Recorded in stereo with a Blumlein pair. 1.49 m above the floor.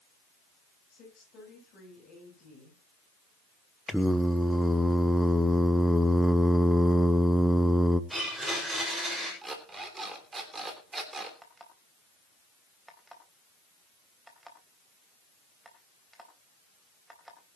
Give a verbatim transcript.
six thirty-three A D.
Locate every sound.
0.9 s a woman speaking: 25° left, 10 m
3.9 s singing: straight ahead, 0.9 m
8.1 s a blender: 5° right, 7.5 m
9.4 s an alarm clock: 10° right, 3 m
11.4 s an alarm clock: 5° right, 3.5 m